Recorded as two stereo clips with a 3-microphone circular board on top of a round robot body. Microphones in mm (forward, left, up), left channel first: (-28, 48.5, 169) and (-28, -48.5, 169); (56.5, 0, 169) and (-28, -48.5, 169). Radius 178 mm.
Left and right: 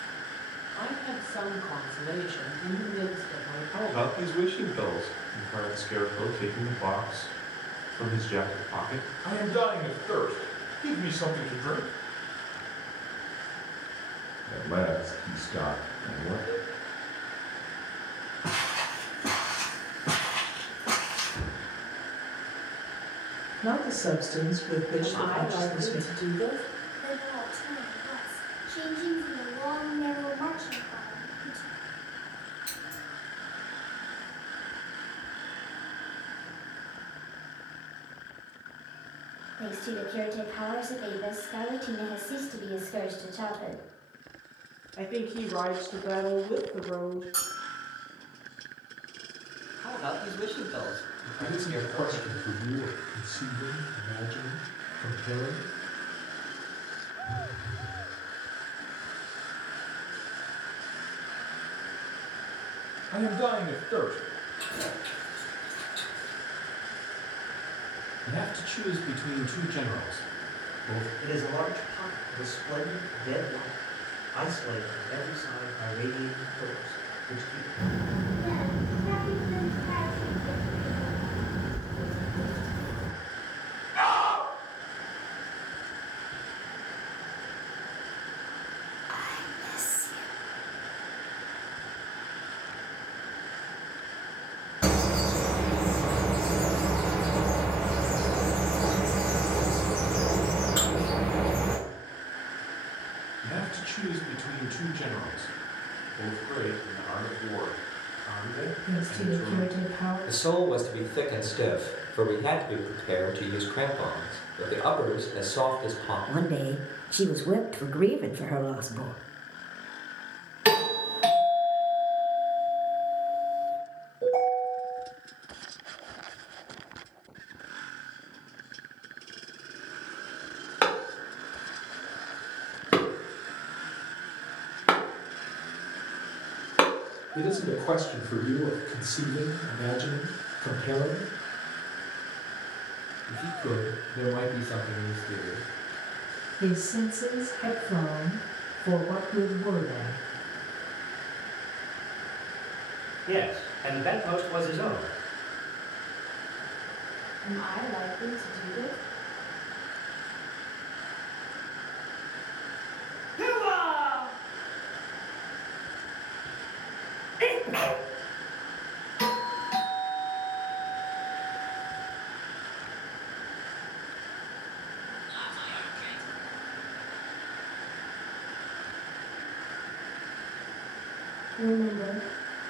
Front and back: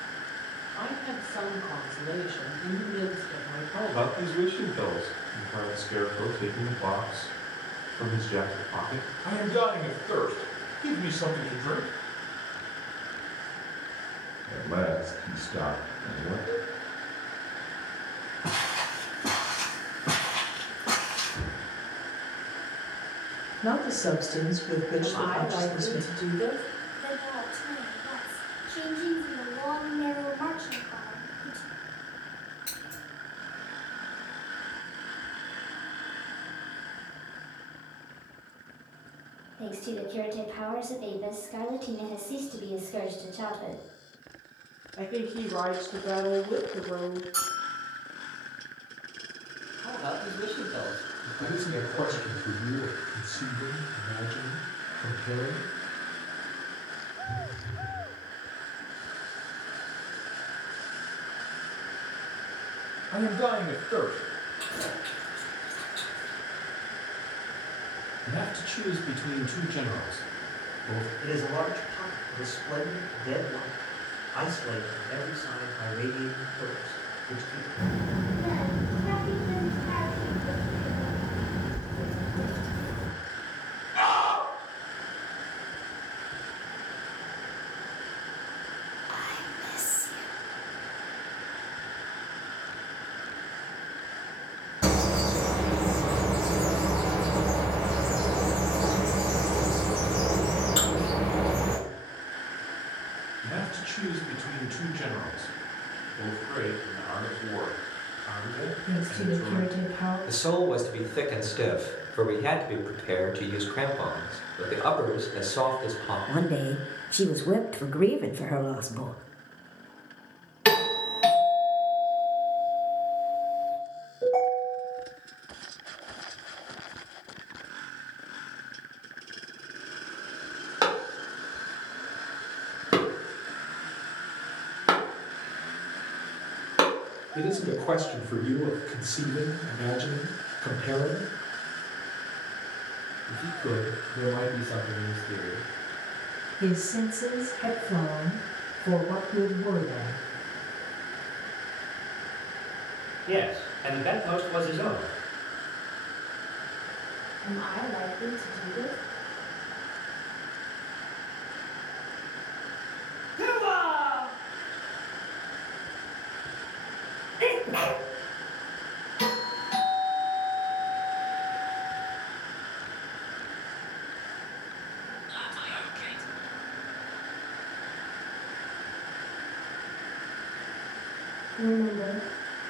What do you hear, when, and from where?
0.8 s a woman speaking: 120° left, 1.0 m; by 3.6 s 140° right, 1.1 m
3.7 s a man speaking: 175° left, 1.1 m
9.2 s a man speaking: 20° left, 1.5 m
14.5 s a man speaking: 150° left, 0.7 m
16.5 s a cowbell: 75° left, 0.5 m
18.4 s footsteps: 135° right, 1.4 m; by 21.4 s 30° left, 1.4 m
21.4 s a cupboard door: 160° left, 0.9 m
23.6 s a woman speaking: 30° right, 1.0 m
25.0 s a woman speaking: 110° left, 0.8 m
27.0 s a woman speaking: 45° right, 1.5 m
30.7 s a finger snap: straight ahead, 1.2 m
32.7 s scissors: 45° left, 1.0 m
39.6 s a woman speaking: 145° right, 1.2 m
45.0 s a woman speaking: 165° left, 0.6 m
47.3 s a bell: 150° left, 1.0 m
49.8 s a man speaking: 175° left, 0.9 m
51.4 s a man speaking: 55° left, 0.5 m
57.2 s a phone buzzing: 65° right, 0.8 m
63.1 s a man speaking: 105° right, 1.1 m
64.6 s keys jangling: 120° left, 1.1 m
68.3 s a man speaking: 60° left, 0.6 m
71.2 s a man speaking: 65° right, 1.2 m
77.8 s a child speaking: 40° right, 0.6 m
84.0 s a scream: 15° left, 0.9 m
89.1 s whispering: 20° left, 1.2 m
94.8 s a bird: 170° left, 1.4 m
100.8 s dishes clattering: 25° left, 1.2 m
103.4 s a man speaking: 125° left, 0.8 m
108.9 s a woman speaking: 120° right, 1.1 m
110.3 s a man speaking: 110° left, 1.0 m
116.3 s a woman speaking: 30° right, 0.6 m
120.7 s a doorbell: 35° right, 1.3 m
124.2 s a ringtone: 110° left, 1.0 m
130.8 s a clap: 160° left, 0.8 m
137.3 s a man speaking: 130° left, 1.2 m
143.3 s a man speaking: 85° left, 0.5 m
146.6 s a woman speaking: 130° right, 1.1 m
153.3 s a man speaking: 155° right, 1.0 m
157.4 s a woman speaking: 10° left, 1.5 m
163.4 s a shout: 170° right, 1.2 m
167.4 s a sneeze: 170° left, 1.0 m
169.2 s a doorbell: 15° left, 1.6 m
175.3 s whispering: 65° right, 1.0 m
181.6 s a woman speaking: 30° left, 0.8 m